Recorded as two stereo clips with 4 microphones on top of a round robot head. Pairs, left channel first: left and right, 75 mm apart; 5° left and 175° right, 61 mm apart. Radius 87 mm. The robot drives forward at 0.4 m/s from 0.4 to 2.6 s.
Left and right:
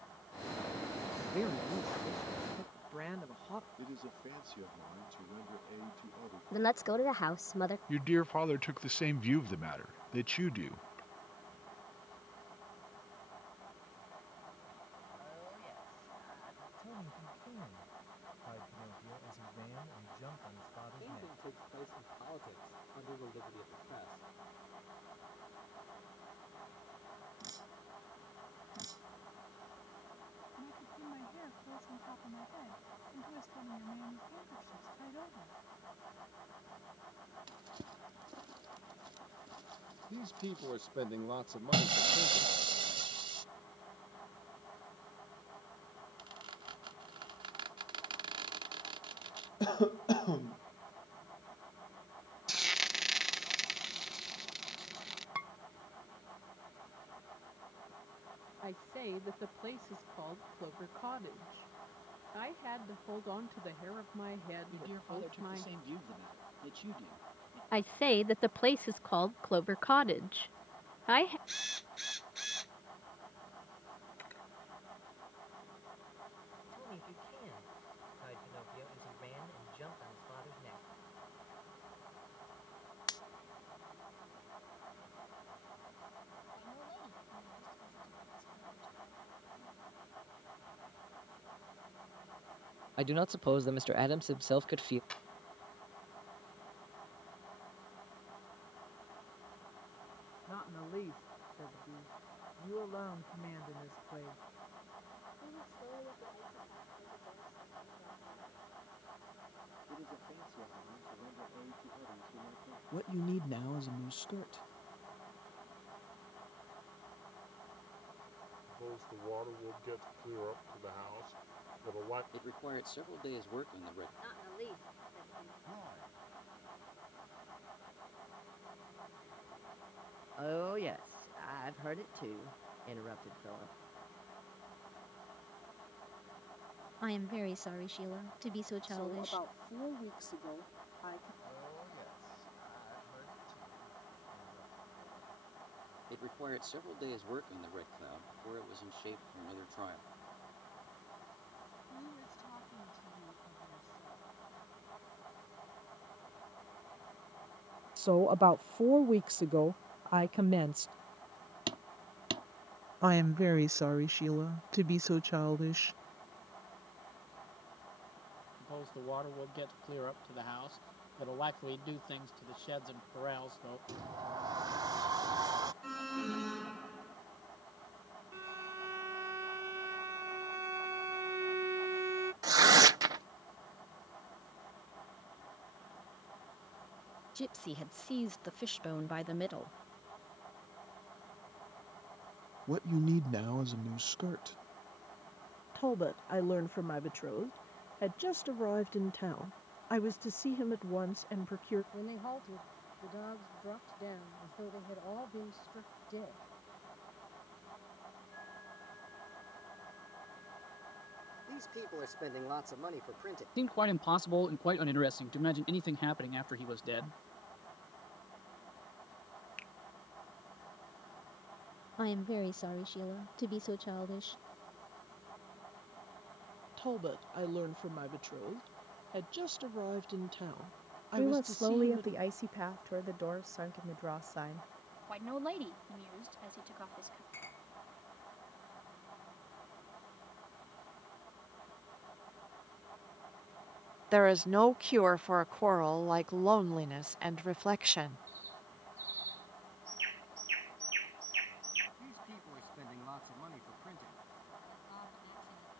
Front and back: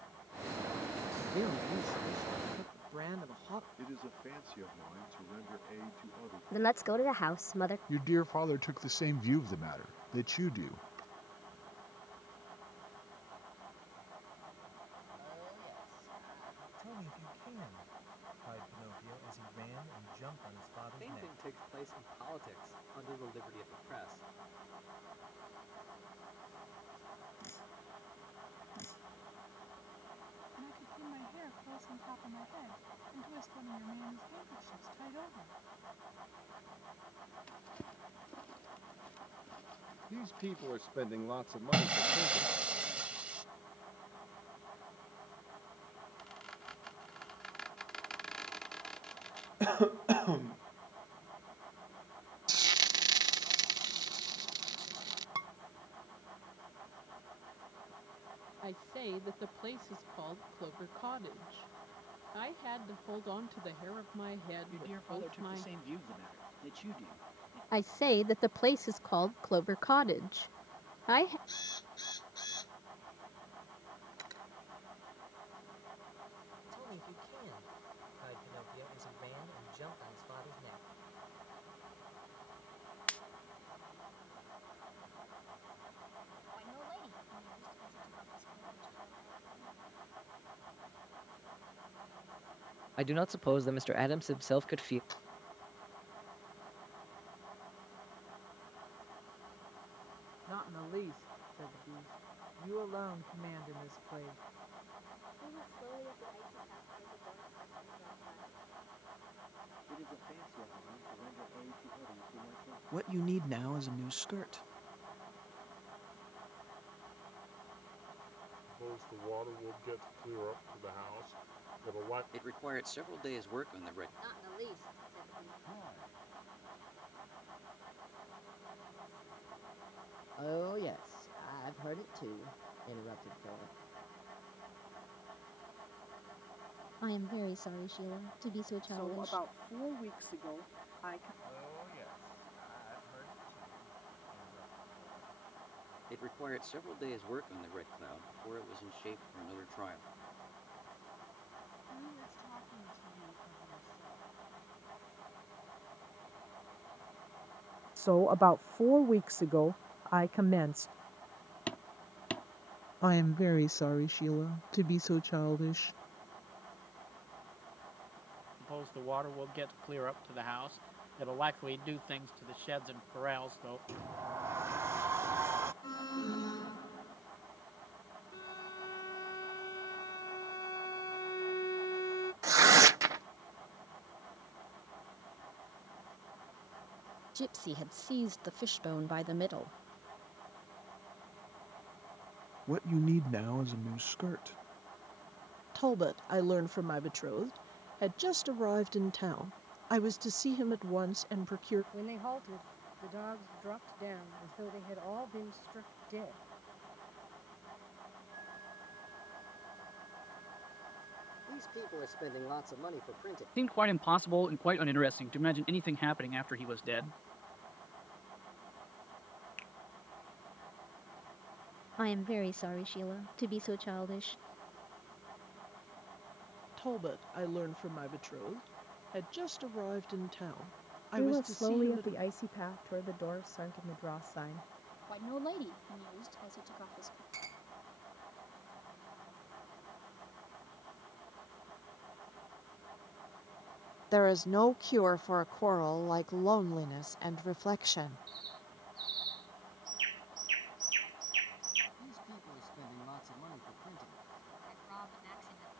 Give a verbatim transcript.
Very nice. What brand of a hop? It is a fancy of mine to render aid to others. Then let's go to the house, Mother. Your dear father took the same view of the matter that you do. Tell me if you can, cried Pinocchio as he ran and jumped on his father's neck. The same thing takes place in politics under the liberty of the press. And I could pin my hair close on top of my head, and he was telling your mommy's handkerchiefs tied over. These people are spending lots of money for printing. I say that the place is called Clover Cottage. I had to hold on to the hair of my head. Your dear father took my... the same view of the matter that you do. I say that the place is called Clover Cottage. I ha Tell me if you can, cried Pinocchio as he ran and jumped on his father's neck. Why, no lady. I do not suppose that Mister Adams himself could feel. Not in the least, said the beast. You alone command in this place. We went slowly up the icy path toward the dark house on the dark ladder. It is a fancy of mine to render aid to others who might need. What you need now is a new skirt. Suppose the water will get clear up to the house. It'll wipe. It required several days' work on the wreck. Not in the least, said the beast. Why? Oh, yes, I've heard it too, interrupted Philip. I am very sorry, Sheila, to be so childish. So about four weeks ago, I... Oh, yes, I've heard it too, interrupted Philip. It required several days' work on the Red Cloud before it was in shape for another trial. Who is talking to you of yourself? So about four weeks ago, I commenced. I am very sorry, Sheila, to be so childish. Suppose the water will get clear up to the house. It'll likely do things to the sheds and corrals, though. Gypsy had seized the fishbone by the middle. What you need now is a new skirt. Talbot, I learned from my betrothed, had just arrived in town. I was to see him at once and procure... When they halted, the dogs dropped down as though they had all been struck dead. These people are spending lots of money for printing. It seemed quite impossible and quite uninteresting to imagine anything happening after he was dead. I am very sorry, Sheila, to be so childish. Talbot, I learned from my betrothed, had just arrived in town. I we was went to slowly see up the icy path toward the door of Sankt Midra's sign. Quite no lady, he mused as he took off his coat. There is no cure for a quarrel like loneliness and reflection. These people are spending lots of money for printing. It robbed an accident.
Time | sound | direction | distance
1.1 | a woman speaking | straight behind | ?
3.8 | a man speaking | 105° right | ?
6.5 | a woman speaking | 45° left | ?
7.9 | a man speaking | 15° left | ?
11.0 | chopping | 165° left | ?
15.2 | a woman speaking | 175° left | ?
16.8 | a man speaking | 145° left | ?
21.0 | a man speaking | 90° left | ?
27.4 | dripping | 55° right | ?
30.6 | a woman speaking | 150° left | ?
37.5 | a drawer | 70° right | ?
40.1 | a man speaking | 105° right | ?
41.7 | breaking glass | 100° right | ?
46.2 | a squeak | 80° right | ?
49.6 | a cough | 130° left | ?
52.5 | frying | 175° right | ?
55.4 | dishes clattering | 165° right | ?
58.6 | a woman speaking | 150° right | ?
64.7 | a man speaking | 85° right | ?
67.7 | a woman speaking | 25° left | ?
71.5 | a drill | straight ahead | ?
74.1 | cutlery clinking | 160° left | ?
76.7 | a man speaking | 165° left | ?
83.1 | a pop | 70° left | ?
86.5 | a woman speaking | 110° left | ?
93.0 | a man speaking | 85° right | ?
95.1 | a clap | 15° left | ?
100.5 | a woman speaking | 150° left | ?
105.4 | a woman speaking | 60° left | ?
109.9 | a man speaking | 85° right | ?
112.9 | a man speaking | 105° left | ?
118.7 | a man speaking | 135° right | ?
122.3 | a man speaking | 90° left | ?
124.2 | a woman speaking | 165° left | ?
125.7 | a man speaking | 50° right | ?
130.4 | a woman speaking | 20° right | ?
137.0 | a woman speaking | 5° right | ?
138.9 | a woman speaking | 65° left | ?
141.4 | a woman speaking | 60° left | ?
146.1 | a man speaking | 75° right | ?
151.9 | a woman speaking | 45° left | ?
158.0 | a woman speaking | 110° right | ?
161.7 | hammering | 70° right | ?
163.0 | a woman speaking | 40° right | ?
168.6 | a man speaking | 120° left | ?
173.9 | a sliding door | 125° right | ?
175.8 | an alarm | 5° left | ?
178.3 | a violin | 35° right | ?
182.4 | tearing paper | 135° right | ?
187.3 | a woman speaking | 175° left | ?
192.7 | a man speaking | 115° right | ?
195.8 | a woman speaking | 160° left | ?
201.9 | a woman speaking | 140° left | ?
208.3 | a flute | 160° left | ?
211.5 | a man speaking | 40° right | ?
213.6 | a man speaking | 70° left | ?
219.6 | a finger snap | 35° left | ?
222.0 | a woman speaking | 70° left | ?
226.8 | a woman speaking | 90° right | ?
231.2 | a woman speaking | 40° right | ?
235.1 | a woman speaking | 15° right | ?
237.3 | a clink | 155° left | ?
244.1 | a woman speaking | 10° right | ?
248.3 | a bird | 155° right | ?
252.0 | a man speaking | 20° right | ?
254.7 | a woman speaking | 90° left | ?